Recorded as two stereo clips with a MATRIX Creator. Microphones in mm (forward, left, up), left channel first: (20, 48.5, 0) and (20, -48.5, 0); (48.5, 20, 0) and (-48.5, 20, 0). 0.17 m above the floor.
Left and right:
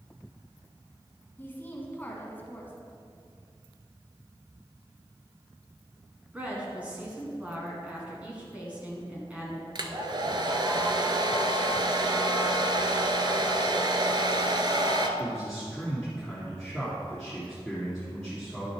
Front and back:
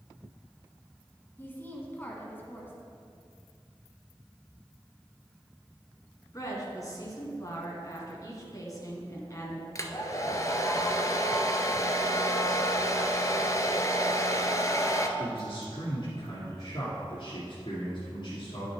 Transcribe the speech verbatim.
He seems part of his horse. Dredge with seasoned flour after each basting and add It was a strange kind of shock that she experienced when she saw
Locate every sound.
1.4 s a woman speaking: 45° left, 1.6 m
6.3 s a woman speaking: 20° right, 1.6 m
9.8 s a hair dryer: 50° right, 0.7 m
15.2 s a man speaking: straight ahead, 2.5 m